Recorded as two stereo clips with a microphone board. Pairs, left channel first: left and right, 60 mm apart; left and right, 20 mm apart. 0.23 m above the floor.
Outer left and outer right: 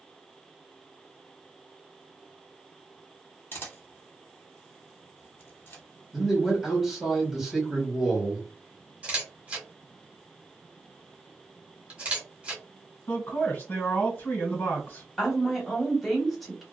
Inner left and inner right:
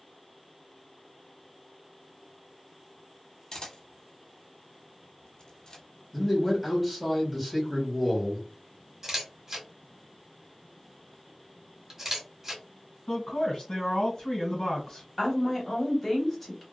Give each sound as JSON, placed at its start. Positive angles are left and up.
{"t": 3.5, "sound": "a camera shutter", "side_deg": 40, "distance_m": 1.1}
{"t": 6.1, "sound": "a man speaking", "side_deg": -5, "distance_m": 1.4}
{"t": 9.0, "sound": "a camera shutter", "side_deg": -25, "distance_m": 1.1}
{"t": 13.1, "sound": "a man speaking", "side_deg": 35, "distance_m": 1.7}
{"t": 15.2, "sound": "a woman speaking", "side_deg": 0, "distance_m": 1.0}